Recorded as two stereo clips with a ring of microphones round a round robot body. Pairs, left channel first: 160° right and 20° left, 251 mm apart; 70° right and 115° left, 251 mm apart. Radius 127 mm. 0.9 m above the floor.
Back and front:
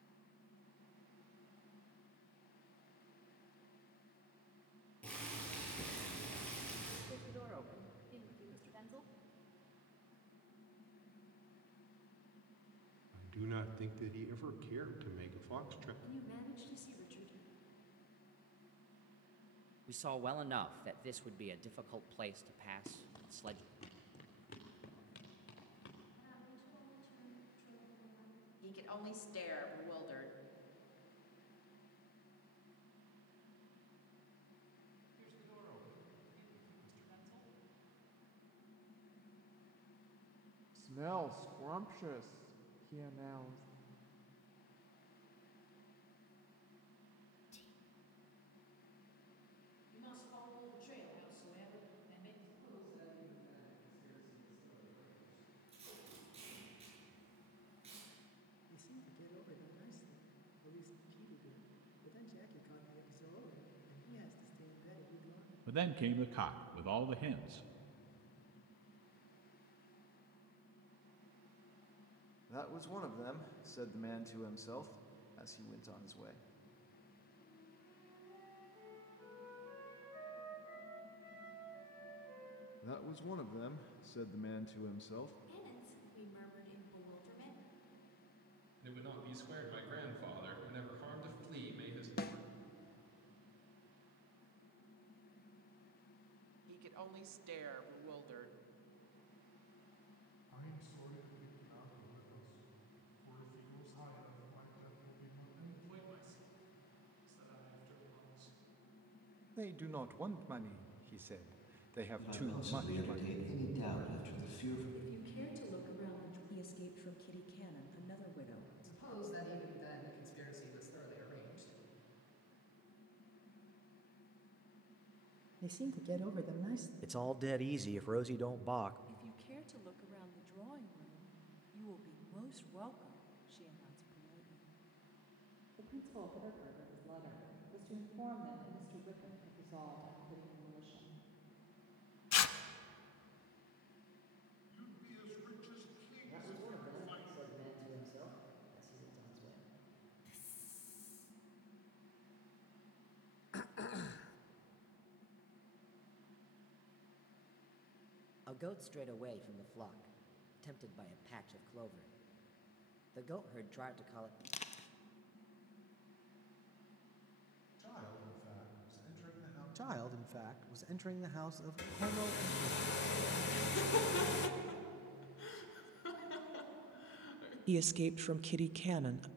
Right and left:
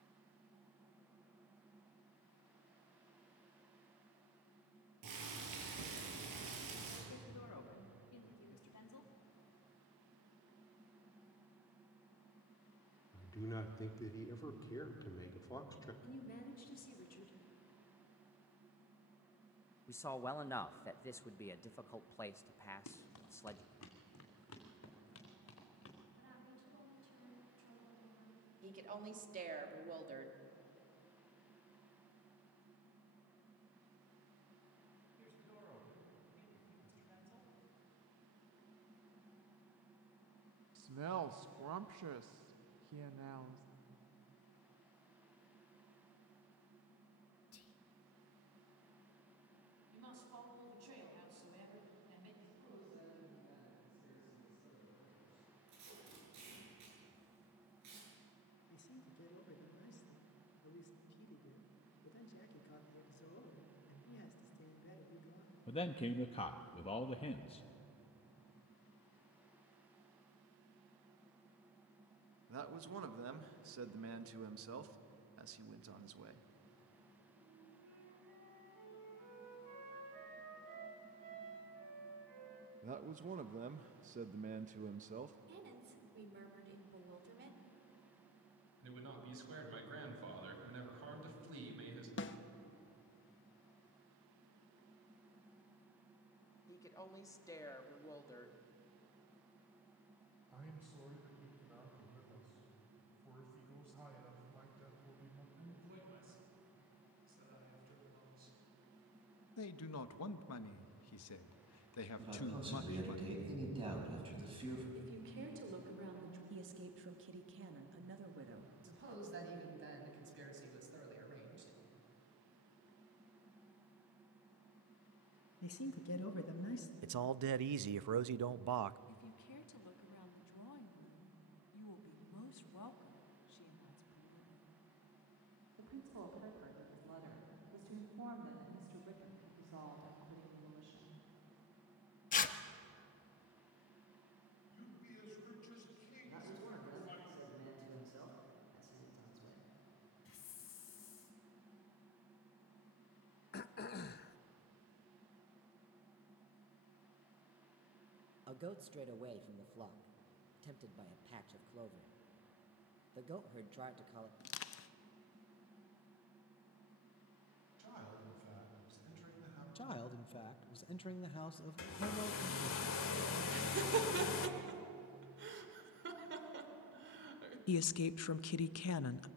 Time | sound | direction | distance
5.0 | boiling | 115° left | 8.5 m
7.1 | a woman speaking | 60° right | 2 m
13.1 | a man speaking | 10° left | 2 m
16.0 | a woman speaking | 125° right | 2 m
19.9 | a man speaking | 5° left | 0.6 m
22.9 | running footsteps | 80° right | 3 m
26.2 | a woman speaking | 155° left | 8 m
28.6 | a woman speaking | 170° left | 2.5 m
35.2 | a woman speaking | 30° left | 5.5 m
40.8 | a woman speaking | 100° left | 0.8 m
47.5 | whispering | 95° right | 1.2 m
49.9 | a woman speaking | 145° left | 6.5 m
52.4 | a man speaking | 70° left | 8.5 m
55.7 | tape being pulled | 90° left | 9 m
58.7 | a man speaking | 115° right | 2.5 m
65.7 | a man speaking | straight ahead | 0.8 m
72.5 | a man speaking | 125° left | 1.4 m
77.3 | a flute | 125° left | 10 m
82.8 | a man speaking | 165° left | 0.7 m
85.5 | a woman speaking | 165° left | 3 m
88.8 | a man speaking | 75° left | 5 m
92.2 | a snare drum | 110° right | 1.1 m
96.7 | a woman speaking | 10° left | 1.6 m
100.5 | a man speaking | 165° right | 4 m
105.6 | a man speaking | 55° left | 9 m
109.6 | a man speaking | 60° right | 1.1 m
112.2 | a man speaking | 175° right | 6 m
115.0 | a woman speaking | 155° left | 2.5 m
116.5 | a woman speaking | 150° left | 1.6 m
118.8 | a man speaking | 160° left | 5.5 m
125.6 | a man speaking | 50° right | 1.6 m
127.0 | a man speaking | 110° left | 0.6 m
129.1 | a woman speaking | 70° right | 1.8 m
135.8 | a woman speaking | 90° left | 2.5 m
142.3 | tearing paper | 130° right | 0.9 m
144.7 | a man speaking | 125° right | 6.5 m
146.3 | a man speaking | 85° left | 3 m
150.2 | a hiss | 110° right | 3 m
153.5 | throat clearing | 115° right | 0.5 m
158.5 | a man speaking | 115° left | 0.9 m
164.4 | crushing | 95° right | 0.7 m
167.8 | a man speaking | 125° left | 6.5 m
169.8 | a man speaking | 35° right | 0.9 m
171.8 | a hair dryer | 110° right | 1.5 m
173.5 | laughter | 160° left | 2.5 m
177.7 | a woman speaking | 40° right | 0.6 m